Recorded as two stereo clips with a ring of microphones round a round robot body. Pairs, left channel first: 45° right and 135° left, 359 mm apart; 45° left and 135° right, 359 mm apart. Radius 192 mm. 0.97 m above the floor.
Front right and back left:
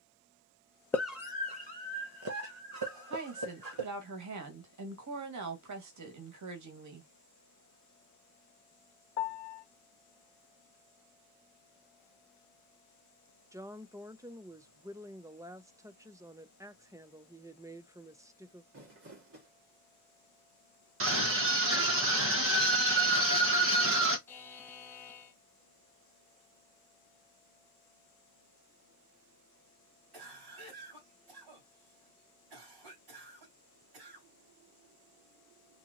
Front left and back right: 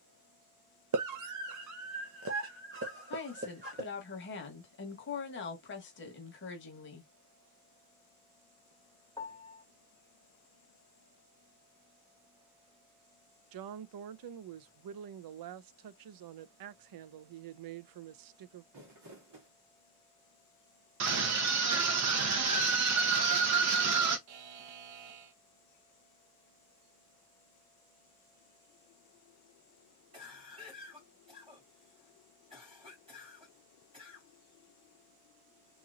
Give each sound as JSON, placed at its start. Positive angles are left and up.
{"t": 0.9, "sound": "a scream", "azimuth_deg": -130, "distance_m": 0.9}
{"t": 3.1, "sound": "a woman speaking", "azimuth_deg": 100, "distance_m": 1.5}
{"t": 9.2, "sound": "a piano", "azimuth_deg": -35, "distance_m": 0.6}
{"t": 13.5, "sound": "a woman speaking", "azimuth_deg": -145, "distance_m": 0.5}
{"t": 18.7, "sound": "crumpling", "azimuth_deg": -175, "distance_m": 2.0}
{"t": 21.0, "sound": "a scream", "azimuth_deg": -175, "distance_m": 1.1}
{"t": 24.3, "sound": "a buzzer", "azimuth_deg": -130, "distance_m": 1.1}
{"t": 30.1, "sound": "a cough", "azimuth_deg": 150, "distance_m": 3.0}